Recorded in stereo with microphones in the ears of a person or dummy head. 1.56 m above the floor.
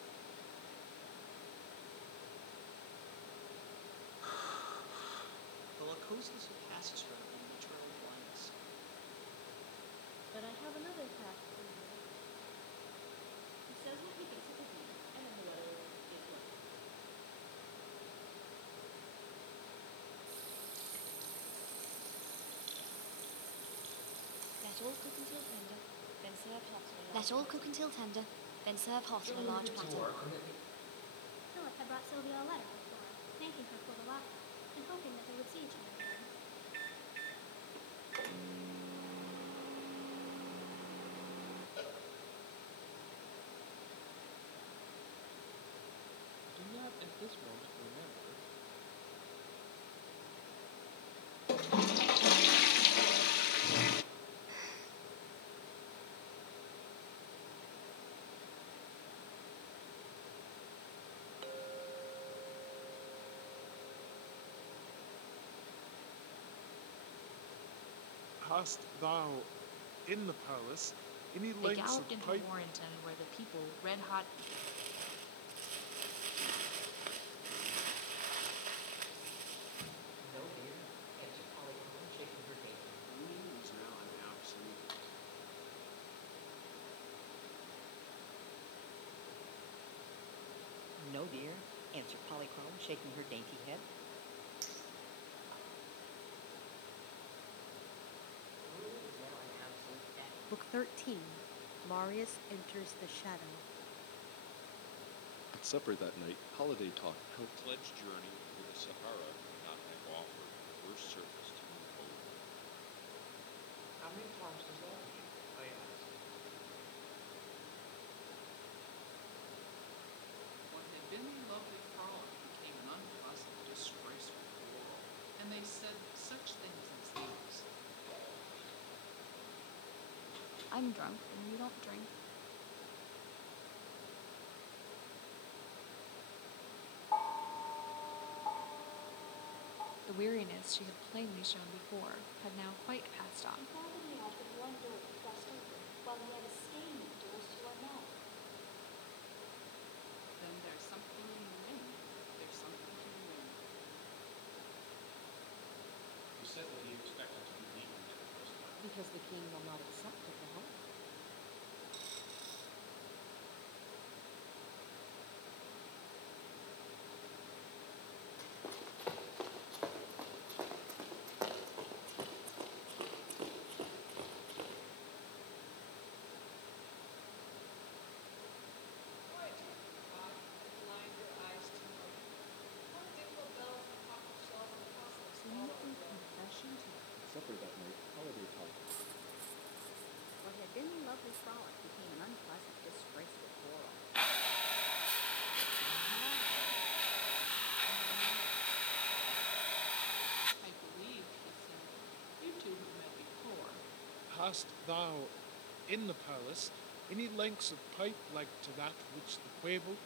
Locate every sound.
4.2 s breathing: 70° left (ahead or behind), 4.5 m
5.8 s a man speaking: 80° right, 2.5 m
10.3 s a woman speaking: 5° left (ahead or behind), 2.0 m
13.7 s a woman speaking: 60° right (ahead or behind), 2.5 m
20.3 s a running tap: 65° right (ahead or behind), 9.5 m
24.6 s a woman speaking: 35° right (ahead or behind), 1.8 m
27.1 s a woman speaking: 75° right (ahead or behind), 0.8 m
29.2 s a man speaking: 45° left (ahead or behind), 6 m
31.5 s a woman speaking: 65° left (ahead or behind), 2.5 m
36.0 s a microwave: 50° right (ahead or behind), 2 m
41.8 s a cowbell: 55° left (ahead or behind), 3.5 m
46.5 s a man speaking: 30° right (ahead or behind), 1.3 m
51.5 s a toilet flushing: 50° left (ahead or behind), 1.2 m
54.5 s a cough: 20° right (ahead or behind), 5.5 m
61.4 s a clink: 30° right (ahead or behind), 1.0 m
68.4 s a man speaking: 45° right (ahead or behind), 0.6 m
71.6 s a woman speaking: 80° left, 1.4 m
74.4 s crumpling: 40° right (ahead or behind), 2 m
80.2 s a man speaking: 20° right (ahead or behind), 6.5 m
83.1 s a man speaking: 90° left, 3 m
84.9 s a clap: 25° left (ahead or behind), 4 m
91.0 s a man speaking: 35° right (ahead or behind), 1.1 m
94.6 s a clink: 70° right (ahead or behind), 8 m
98.7 s a man speaking: 15° right (ahead or behind), 6 m
100.5 s a woman speaking: 50° left (ahead or behind), 0.6 m
105.5 s a man speaking: 70° left (ahead or behind), 0.8 m
107.6 s a man speaking: 40° left (ahead or behind), 0.9 m
114.0 s a woman speaking: 5° right (ahead or behind), 5.5 m
120.7 s a woman speaking: 60° right (ahead or behind), 3 m
127.2 s dishes clattering: 5° left (ahead or behind), 9.5 m
130.7 s a woman speaking: 75° left (ahead or behind), 0.5 m
137.1 s a bell: 20° left (ahead or behind), 1.5 m
140.1 s a woman speaking: 50° left (ahead or behind), 1.3 m
143.6 s a woman speaking: 25° left (ahead or behind), 5 m
150.3 s a woman speaking: 75° left (ahead or behind), 1.9 m
156.4 s a man speaking: 30° right (ahead or behind), 8.5 m
158.8 s a woman speaking: 25° right (ahead or behind), 1.9 m
161.9 s a dropped coin: 70° right (ahead or behind), 3 m
168.4 s running footsteps: 15° left (ahead or behind), 2.5 m; by 174.8 s 35° right (ahead or behind), 5 m
179.3 s a woman speaking: 40° left (ahead or behind), 7 m
185.4 s a woman speaking: 65° left (ahead or behind), 1.5 m
187.2 s a man speaking: 15° right (ahead or behind), 1.3 m
188.9 s cutlery clinking: 55° right (ahead or behind), 1.5 m
190.4 s a woman speaking: 50° left (ahead or behind), 0.5 m
194.1 s breathing: 5° left (ahead or behind), 0.6 m
200.6 s a woman speaking: 70° left (ahead or behind), 2 m
204.3 s a man speaking: 35° right (ahead or behind), 0.5 m